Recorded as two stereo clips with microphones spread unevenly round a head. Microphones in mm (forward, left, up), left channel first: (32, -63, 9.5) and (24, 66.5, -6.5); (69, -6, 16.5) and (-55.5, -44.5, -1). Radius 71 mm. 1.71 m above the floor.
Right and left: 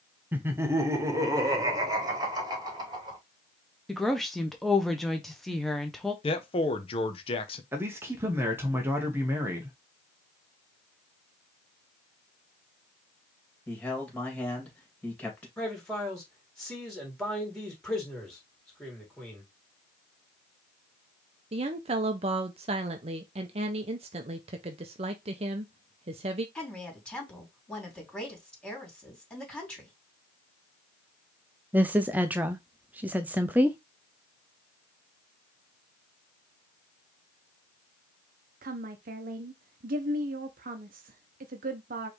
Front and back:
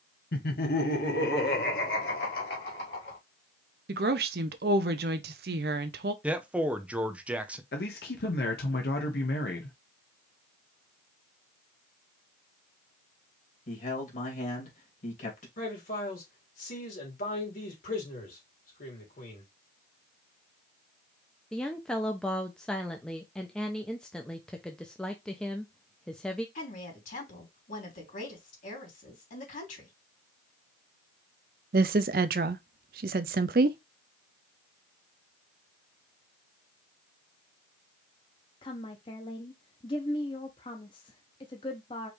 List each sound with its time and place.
0.3 s laughter: 15° left, 1.1 m; by 3.2 s 35° left, 3 m
3.9 s a woman speaking: 175° right, 0.8 m
6.2 s a man speaking: 80° right, 0.8 m
7.7 s a man speaking: 20° left, 1.2 m
13.7 s a man speaking: 10° right, 2.5 m
15.6 s a man speaking: straight ahead, 3 m
21.5 s a woman speaking: 90° left, 0.6 m
26.6 s a woman speaking: 5° right, 3 m
31.7 s a woman speaking: 175° left, 0.5 m
38.6 s a woman speaking: 80° left, 0.7 m